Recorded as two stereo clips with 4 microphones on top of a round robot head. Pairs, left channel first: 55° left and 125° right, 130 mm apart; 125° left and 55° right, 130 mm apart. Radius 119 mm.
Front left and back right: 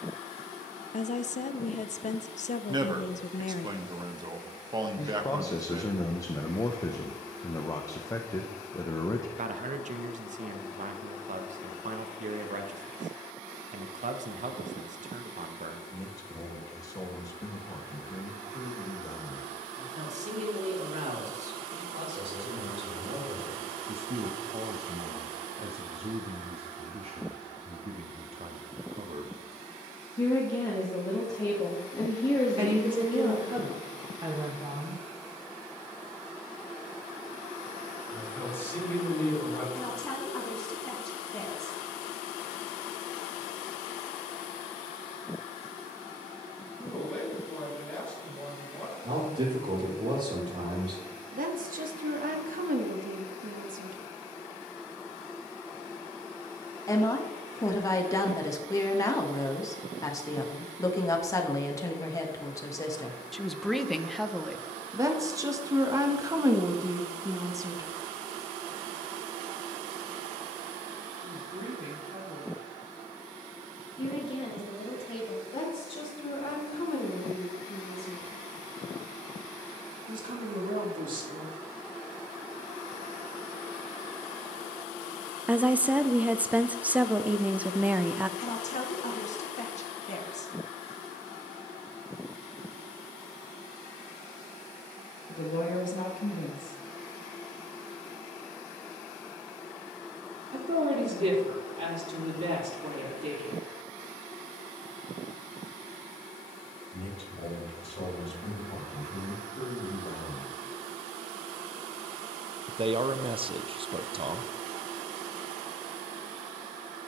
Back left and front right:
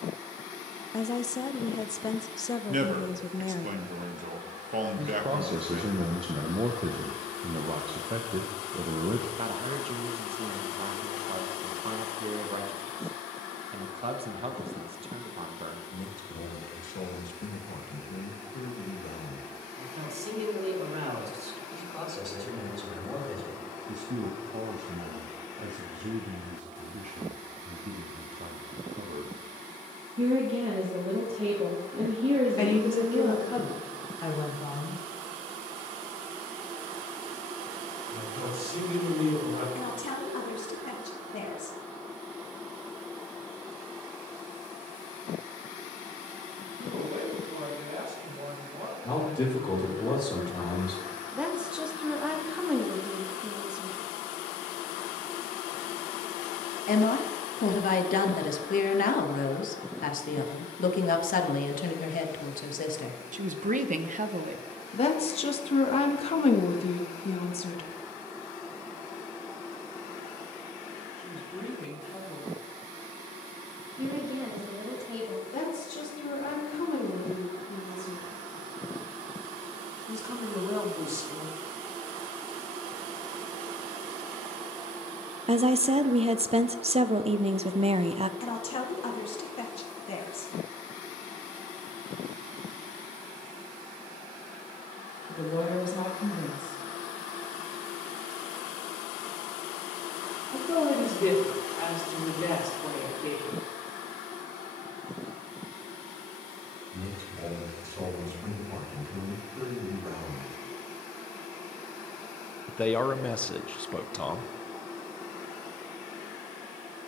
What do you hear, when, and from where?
0.9 s a woman speaking: 65° left, 0.7 m
2.7 s a man speaking: 70° right, 1.3 m
5.0 s a man speaking: 10° right, 0.8 m
9.4 s a man speaking: 100° right, 0.8 m
15.9 s a man speaking: 120° left, 2 m
19.8 s a man speaking: 95° right, 2.5 m
21.7 s a man speaking: 145° right, 5 m
23.9 s a man speaking: 85° right, 0.8 m
30.2 s a woman speaking: 10° right, 1.6 m
32.6 s a woman speaking: 175° right, 1.8 m
38.1 s a man speaking: 15° right, 4.5 m
39.7 s a woman speaking: 125° left, 3 m
46.6 s a man speaking: 25° right, 5.5 m
49.0 s a man speaking: 165° right, 3.5 m
51.3 s a woman speaking: 135° right, 1.6 m
56.9 s a woman speaking: 120° left, 1.5 m
63.3 s a woman speaking: 35° right, 0.8 m
64.9 s a woman speaking: 170° left, 1.2 m
71.2 s a woman speaking: 150° right, 2.5 m
74.0 s a woman speaking: 10° left, 3 m
75.5 s a woman speaking: 105° left, 3 m
80.1 s a woman speaking: 120° right, 3.5 m
85.5 s a woman speaking: 50° right, 0.7 m
88.4 s a woman speaking: 80° left, 2 m
95.3 s a woman speaking: 70° left, 2.0 m
100.5 s a woman speaking: 160° right, 4.5 m
106.9 s a man speaking: 10° left, 5 m
112.7 s a man speaking: 155° right, 0.6 m